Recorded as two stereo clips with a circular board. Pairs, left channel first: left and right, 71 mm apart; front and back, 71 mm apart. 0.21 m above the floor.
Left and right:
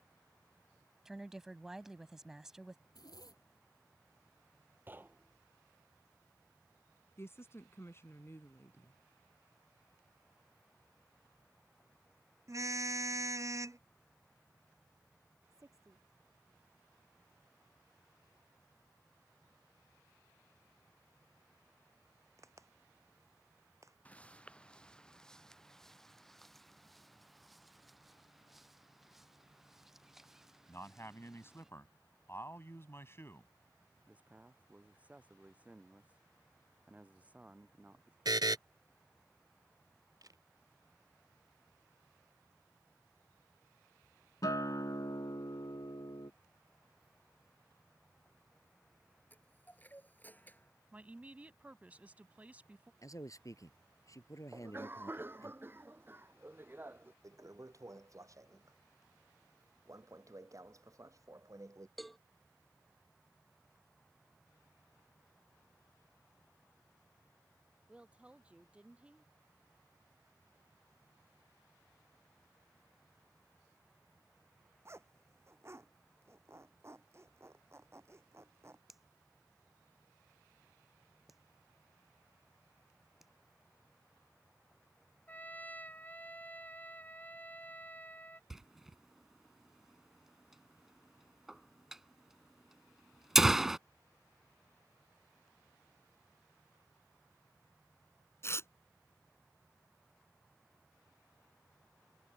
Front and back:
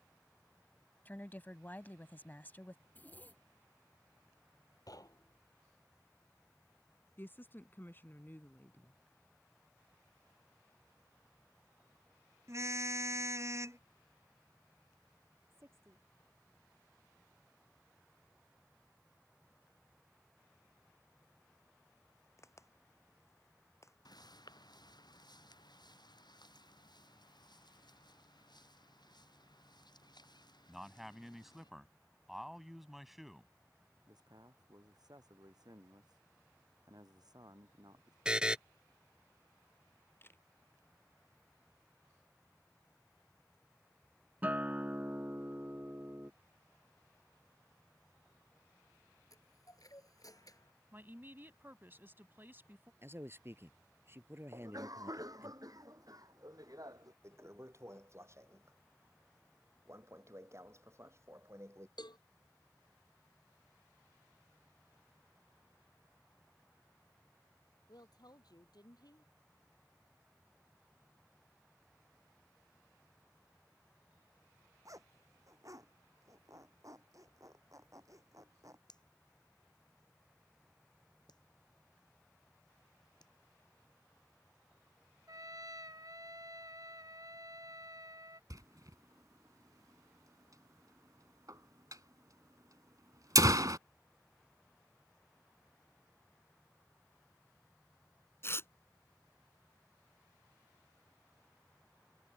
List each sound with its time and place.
1.1 s a woman speaking: 15° right
2.9 s a zipper: 65° left
4.9 s knocking: 30° right
7.2 s a woman speaking: 50° left
12.5 s a car horn: 135° right
15.5 s a woman speaking: 130° right
22.4 s a crack: 45° right
24.1 s footsteps: 20° left; by 31.7 s 5° right
30.7 s a man speaking: 95° left
34.1 s a man speaking: 160° right
38.2 s a buzzer: 105° right
40.2 s a camera shutter: 60° right
44.4 s a guitar: 115° left
49.3 s a chime: 25° left
50.9 s a woman speaking: 145° right
53.0 s a man speaking: 125° left
54.5 s a cough: 150° right
57.2 s a toilet flushing: 130° right
62.0 s a cowbell: straight ahead
67.9 s a woman speaking: 15° right
74.8 s a zipper: 140° right
78.9 s a finger snap: 5° right
85.3 s a trumpet: 155° left
88.5 s a door slam: 175° right
98.4 s tearing paper: 45° left